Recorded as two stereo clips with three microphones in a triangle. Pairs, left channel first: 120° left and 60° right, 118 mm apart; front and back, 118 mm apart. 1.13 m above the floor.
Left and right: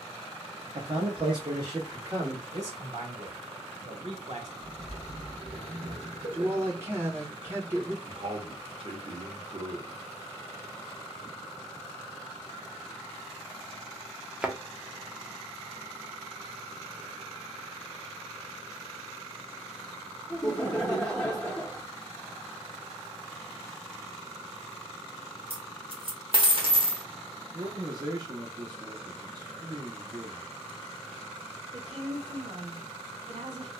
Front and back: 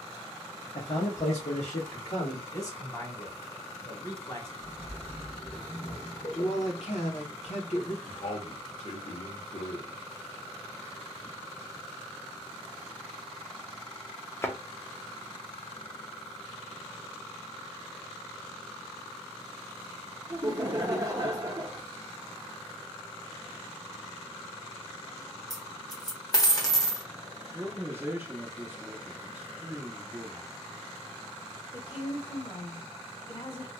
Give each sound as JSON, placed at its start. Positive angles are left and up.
{"t": 0.8, "sound": "a man speaking", "azimuth_deg": -25, "distance_m": 1.1}
{"t": 2.5, "sound": "a man speaking", "azimuth_deg": -55, "distance_m": 1.6}
{"t": 4.6, "sound": "a splash", "azimuth_deg": -45, "distance_m": 1.3}
{"t": 6.3, "sound": "a man speaking", "azimuth_deg": 5, "distance_m": 1.3}
{"t": 8.0, "sound": "a man speaking", "azimuth_deg": -20, "distance_m": 1.4}
{"t": 14.4, "sound": "a thud", "azimuth_deg": 10, "distance_m": 0.6}
{"t": 20.3, "sound": "laughter", "azimuth_deg": -175, "distance_m": 0.8}
{"t": 25.5, "sound": "a dropped coin", "azimuth_deg": -45, "distance_m": 1.0}
{"t": 27.5, "sound": "a man speaking", "azimuth_deg": -110, "distance_m": 0.7}
{"t": 31.7, "sound": "a woman speaking", "azimuth_deg": -45, "distance_m": 1.9}